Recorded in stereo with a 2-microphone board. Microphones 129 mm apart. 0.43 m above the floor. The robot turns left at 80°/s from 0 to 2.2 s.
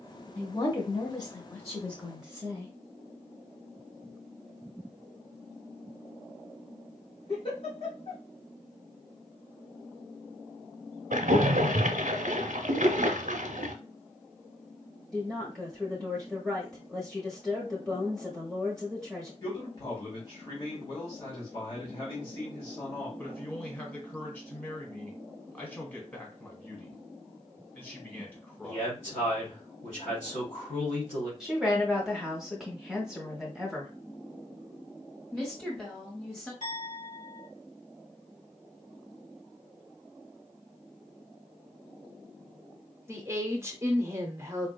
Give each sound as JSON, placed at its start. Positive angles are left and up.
{"t": 0.3, "sound": "a woman speaking", "azimuth_deg": 135, "distance_m": 0.9}
{"t": 7.3, "sound": "a giggle", "side_deg": 50, "distance_m": 3.0}
{"t": 11.1, "sound": "a splash", "side_deg": -80, "distance_m": 0.5}
{"t": 15.1, "sound": "a woman speaking", "side_deg": 5, "distance_m": 1.0}
{"t": 19.4, "sound": "a man speaking", "side_deg": 30, "distance_m": 1.7}
{"t": 23.2, "sound": "a man speaking", "side_deg": 15, "distance_m": 1.5}
{"t": 28.6, "sound": "a man speaking", "side_deg": 65, "distance_m": 3.0}
{"t": 31.4, "sound": "a woman speaking", "side_deg": -5, "distance_m": 1.0}
{"t": 35.3, "sound": "a woman speaking", "side_deg": 5, "distance_m": 1.4}
{"t": 36.6, "sound": "a clink", "side_deg": 70, "distance_m": 2.5}
{"t": 43.1, "sound": "a woman speaking", "side_deg": -20, "distance_m": 0.8}